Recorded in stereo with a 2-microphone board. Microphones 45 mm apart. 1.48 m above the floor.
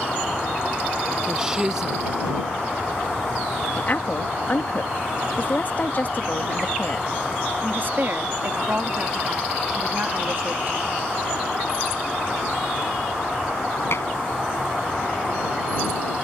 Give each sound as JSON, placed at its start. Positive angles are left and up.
{"t": 1.3, "sound": "a woman speaking", "side_deg": -15}
{"t": 3.8, "sound": "a woman speaking", "side_deg": 45}
{"t": 7.6, "sound": "a woman speaking", "side_deg": -50}
{"t": 13.9, "sound": "dishes clattering", "side_deg": 70}